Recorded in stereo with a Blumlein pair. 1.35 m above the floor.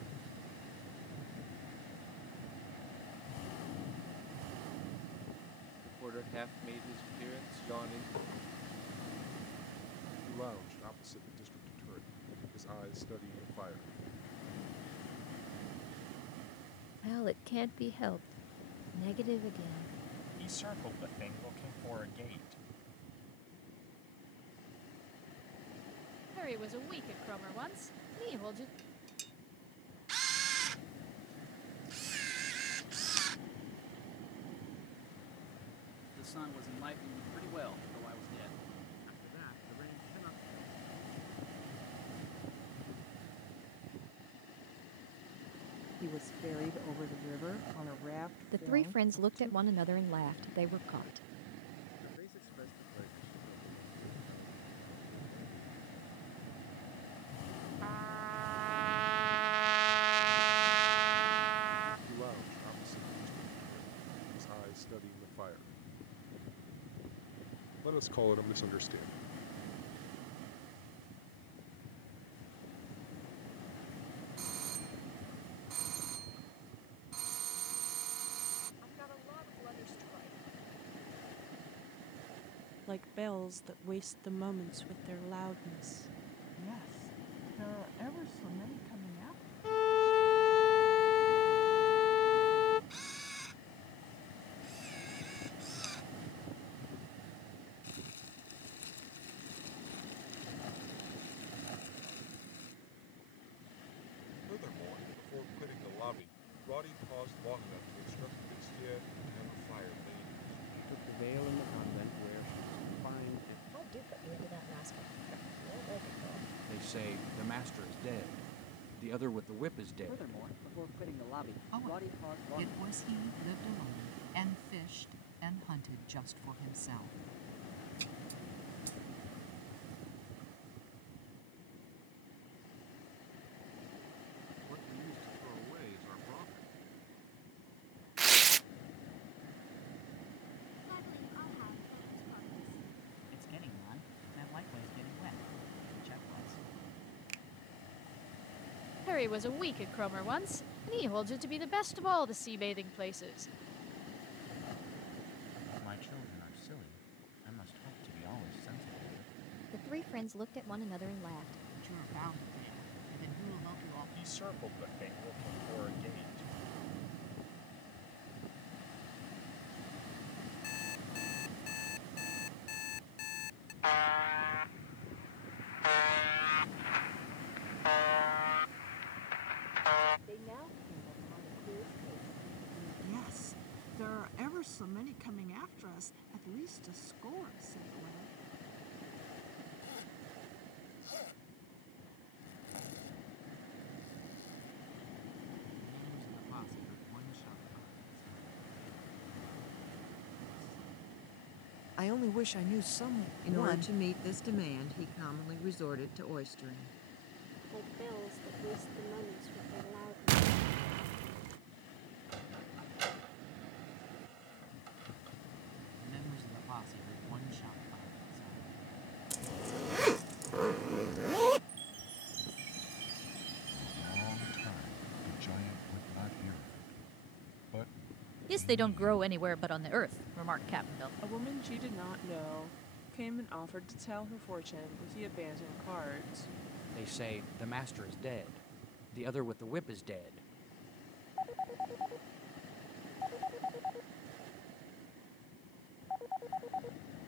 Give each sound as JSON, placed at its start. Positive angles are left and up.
{"t": 5.8, "sound": "a man speaking", "azimuth_deg": -10}
{"t": 8.1, "sound": "a clink", "azimuth_deg": 65}
{"t": 10.3, "sound": "a man speaking", "azimuth_deg": 5}
{"t": 17.0, "sound": "a woman speaking", "azimuth_deg": 50}
{"t": 20.4, "sound": "a man speaking", "azimuth_deg": 20}
{"t": 26.4, "sound": "a woman speaking", "azimuth_deg": -15}
{"t": 28.8, "sound": "dishes clattering", "azimuth_deg": -20}
{"t": 30.1, "sound": "a camera shutter", "azimuth_deg": -30}
{"t": 36.2, "sound": "a man speaking", "azimuth_deg": 25}
{"t": 39.1, "sound": "a man speaking", "azimuth_deg": 60}
{"t": 46.0, "sound": "a woman speaking", "azimuth_deg": 10}
{"t": 48.5, "sound": "a woman speaking", "azimuth_deg": -65}
{"t": 52.0, "sound": "a man speaking", "azimuth_deg": 60}
{"t": 57.8, "sound": "a trumpet", "azimuth_deg": -35}
{"t": 62.1, "sound": "a man speaking", "azimuth_deg": -45}
{"t": 67.8, "sound": "a man speaking", "azimuth_deg": 70}
{"t": 74.4, "sound": "a doorbell", "azimuth_deg": -35}
{"t": 78.8, "sound": "a woman speaking", "azimuth_deg": 45}
{"t": 82.9, "sound": "a woman speaking", "azimuth_deg": -25}
{"t": 86.6, "sound": "a woman speaking", "azimuth_deg": 10}
{"t": 89.6, "sound": "a violin", "azimuth_deg": 30}
{"t": 92.9, "sound": "a camera shutter", "azimuth_deg": -5}
{"t": 97.8, "sound": "crumpling", "azimuth_deg": 70}
{"t": 104.5, "sound": "a man speaking", "azimuth_deg": 45}
{"t": 110.7, "sound": "a man speaking", "azimuth_deg": 60}
{"t": 113.7, "sound": "a woman speaking", "azimuth_deg": -25}
{"t": 116.7, "sound": "a man speaking", "azimuth_deg": -35}
{"t": 120.1, "sound": "a man speaking", "azimuth_deg": 45}
{"t": 121.7, "sound": "a woman speaking", "azimuth_deg": -55}
{"t": 128.0, "sound": "a splash", "azimuth_deg": -65}
{"t": 134.7, "sound": "a man speaking", "azimuth_deg": -45}
{"t": 138.2, "sound": "tearing paper", "azimuth_deg": -20}
{"t": 140.9, "sound": "a woman speaking", "azimuth_deg": 65}
{"t": 143.3, "sound": "a man speaking", "azimuth_deg": 45}
{"t": 147.3, "sound": "a finger snap", "azimuth_deg": -50}
{"t": 149.1, "sound": "a woman speaking", "azimuth_deg": 20}
{"t": 155.7, "sound": "a man speaking", "azimuth_deg": 45}
{"t": 159.7, "sound": "a woman speaking", "azimuth_deg": -10}
{"t": 161.8, "sound": "a woman speaking", "azimuth_deg": -50}
{"t": 164.2, "sound": "a man speaking", "azimuth_deg": 30}
{"t": 170.6, "sound": "an alarm clock", "azimuth_deg": 40}
{"t": 173.8, "sound": "a buzzer", "azimuth_deg": 60}
{"t": 180.3, "sound": "a woman speaking", "azimuth_deg": -10}
{"t": 183.0, "sound": "a woman speaking", "azimuth_deg": -40}
{"t": 189.8, "sound": "a zipper", "azimuth_deg": 70}
{"t": 195.8, "sound": "a man speaking", "azimuth_deg": 50}
{"t": 202.0, "sound": "a man speaking", "azimuth_deg": 50}
{"t": 203.4, "sound": "a woman speaking", "azimuth_deg": 40}
{"t": 207.7, "sound": "a woman speaking", "azimuth_deg": -20}
{"t": 210.3, "sound": "an explosion", "azimuth_deg": -50}
{"t": 212.3, "sound": "a sliding door", "azimuth_deg": -40}
{"t": 216.0, "sound": "a man speaking", "azimuth_deg": -35}
{"t": 219.3, "sound": "a zipper", "azimuth_deg": -5}
{"t": 221.7, "sound": "a chime", "azimuth_deg": -55}
{"t": 223.7, "sound": "a man speaking", "azimuth_deg": 50}
{"t": 228.5, "sound": "a woman speaking", "azimuth_deg": -30}
{"t": 231.2, "sound": "a woman speaking", "azimuth_deg": 5}
{"t": 236.9, "sound": "a man speaking", "azimuth_deg": 0}
{"t": 241.4, "sound": "a phone ringing", "azimuth_deg": 10}